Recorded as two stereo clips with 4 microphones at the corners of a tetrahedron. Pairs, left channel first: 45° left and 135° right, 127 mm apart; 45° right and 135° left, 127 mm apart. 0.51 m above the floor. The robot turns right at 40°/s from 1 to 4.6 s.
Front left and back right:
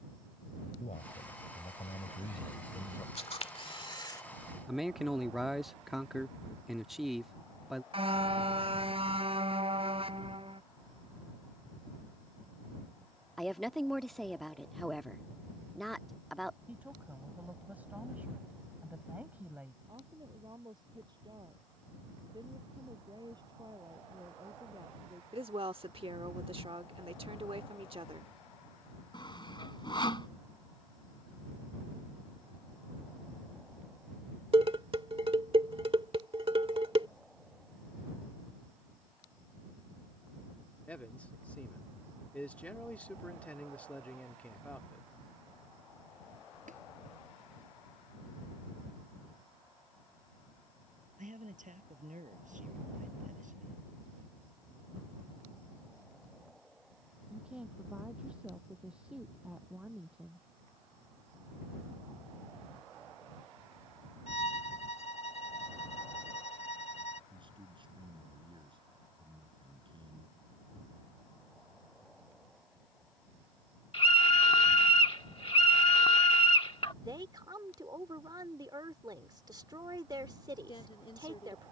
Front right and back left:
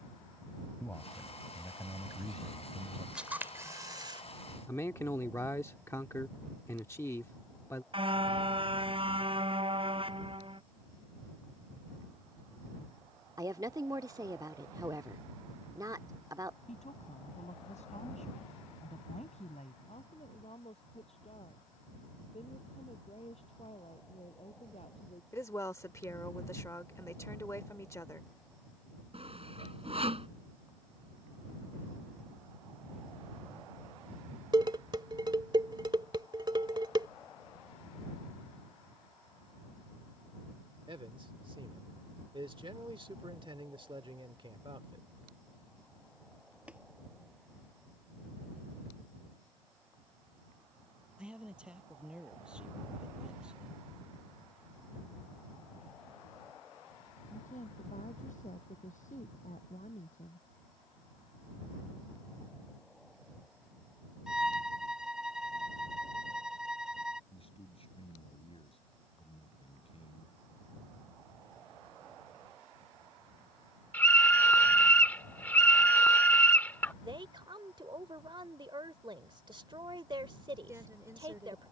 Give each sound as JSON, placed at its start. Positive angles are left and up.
{"t": 0.8, "sound": "a man speaking", "azimuth_deg": 30}
{"t": 3.1, "sound": "a camera shutter", "azimuth_deg": 55}
{"t": 4.7, "sound": "a man speaking", "azimuth_deg": -50}
{"t": 7.9, "sound": "a car horn", "azimuth_deg": 180}
{"t": 13.4, "sound": "a woman speaking", "azimuth_deg": 130}
{"t": 16.7, "sound": "a woman speaking", "azimuth_deg": -60}
{"t": 19.9, "sound": "a woman speaking", "azimuth_deg": -80}
{"t": 25.3, "sound": "a woman speaking", "azimuth_deg": -105}
{"t": 29.1, "sound": "sawing", "azimuth_deg": 95}
{"t": 34.5, "sound": "dishes clattering", "azimuth_deg": -175}
{"t": 40.9, "sound": "a man speaking", "azimuth_deg": 120}
{"t": 46.7, "sound": "tapping", "azimuth_deg": -145}
{"t": 51.2, "sound": "a man speaking", "azimuth_deg": -140}
{"t": 57.3, "sound": "a woman speaking", "azimuth_deg": -55}
{"t": 64.3, "sound": "a violin", "azimuth_deg": 50}
{"t": 67.3, "sound": "a man speaking", "azimuth_deg": -85}
{"t": 73.9, "sound": "a scream", "azimuth_deg": 25}
{"t": 77.0, "sound": "a woman speaking", "azimuth_deg": 175}
{"t": 80.7, "sound": "a woman speaking", "azimuth_deg": 75}